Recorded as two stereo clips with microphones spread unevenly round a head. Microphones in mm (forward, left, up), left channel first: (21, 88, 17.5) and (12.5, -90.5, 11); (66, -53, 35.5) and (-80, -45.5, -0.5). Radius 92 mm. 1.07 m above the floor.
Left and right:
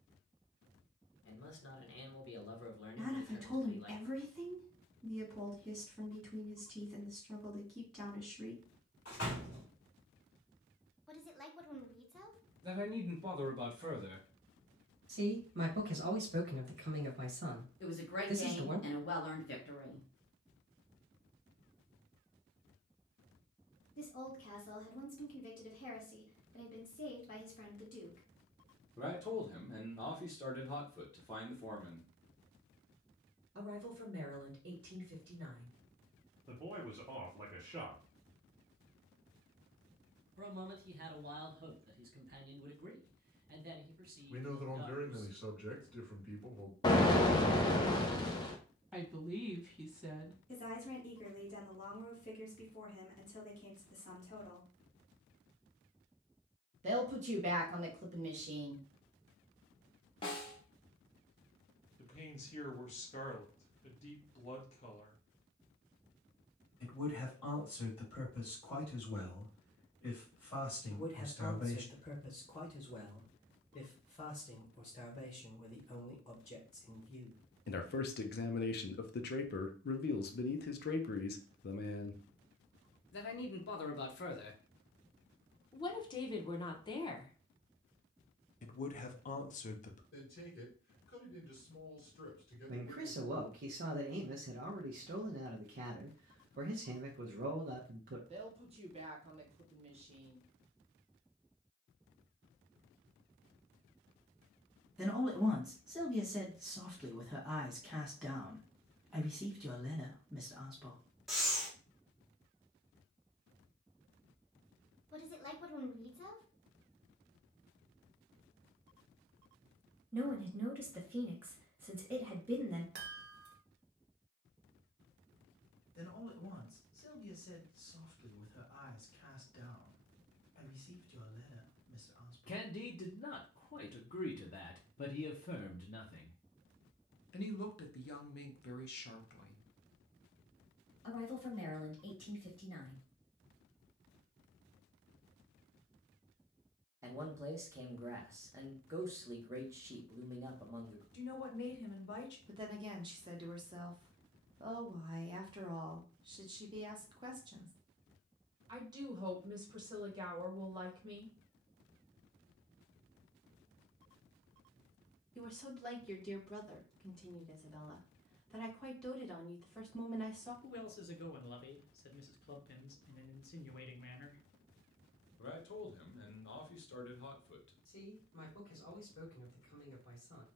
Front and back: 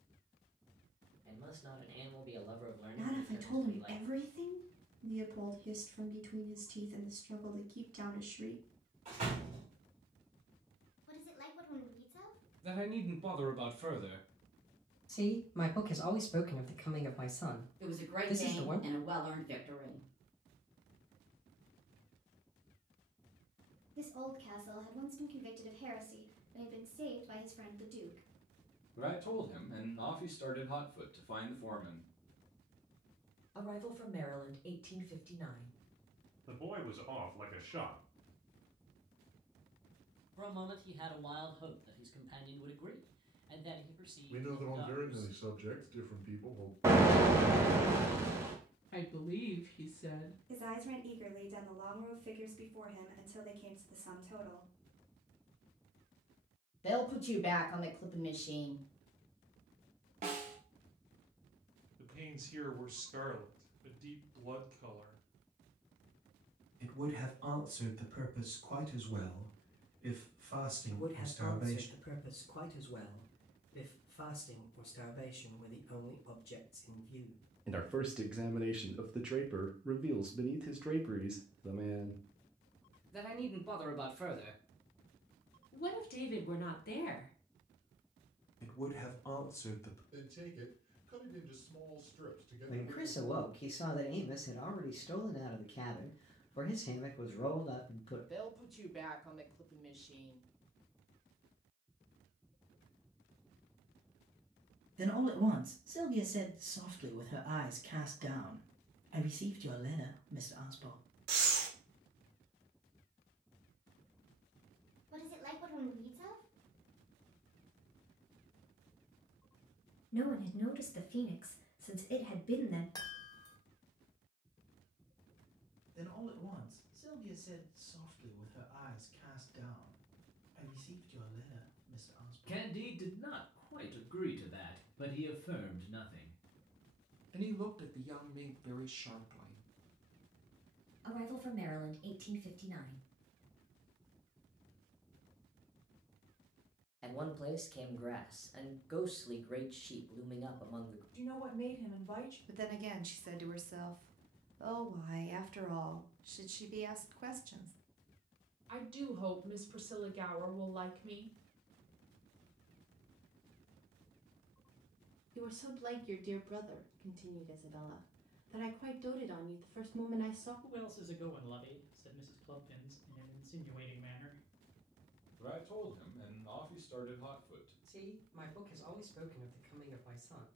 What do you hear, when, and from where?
1.2 s a man speaking: 110° left, 1.0 m
3.0 s a woman speaking: straight behind, 1.5 m
9.1 s a door slam: 120° left, 1.5 m
11.1 s a woman speaking: 5° right, 0.7 m
12.6 s a man speaking: 155° right, 1.0 m
15.1 s a man speaking: 70° right, 1.4 m
17.8 s a woman speaking: 120° left, 0.7 m
24.0 s a woman speaking: 135° left, 1.3 m
29.0 s a man speaking: 15° left, 0.8 m
33.5 s a woman speaking: 85° right, 1.0 m
36.5 s a man speaking: 155° right, 0.8 m
40.4 s a man speaking: 130° right, 0.9 m
44.3 s a man speaking: 175° left, 1.8 m
46.8 s an explosion: 145° left, 0.6 m
48.9 s a woman speaking: 10° right, 1.5 m
50.5 s a woman speaking: 135° left, 1.3 m
56.8 s a woman speaking: 50° right, 0.7 m
60.2 s a snare drum: 130° left, 0.7 m
62.0 s a man speaking: 145° left, 0.9 m
66.8 s a man speaking: 155° left, 1.6 m
70.8 s a man speaking: 20° left, 0.8 m
77.7 s a man speaking: 105° left, 0.5 m
83.1 s a man speaking: 95° left, 0.7 m
85.7 s a woman speaking: 25° left, 0.7 m
88.6 s a man speaking: 80° left, 0.5 m
90.1 s a man speaking: 120° left, 1.5 m
92.7 s a man speaking: 60° right, 0.6 m
98.3 s a woman speaking: 115° right, 0.8 m
105.0 s a man speaking: straight behind, 1.4 m
111.3 s breathing: 175° left, 0.7 m
115.1 s a woman speaking: 155° left, 1.4 m
120.1 s a woman speaking: 20° right, 0.9 m
123.0 s a chime: 65° right, 0.7 m
126.0 s a man speaking: 130° left, 1.6 m
132.5 s a man speaking: 40° left, 0.5 m
137.3 s a woman speaking: 120° left, 0.7 m
141.0 s a woman speaking: 150° left, 1.6 m
147.0 s a man speaking: 125° right, 0.8 m
151.1 s a woman speaking: 75° left, 0.8 m
152.5 s a woman speaking: 160° right, 0.6 m
158.7 s a woman speaking: 155° right, 1.0 m
165.3 s a woman speaking: 175° left, 1.3 m
170.6 s a man speaking: 60° left, 0.7 m
175.4 s a man speaking: 70° left, 0.8 m
177.8 s a man speaking: 125° left, 1.5 m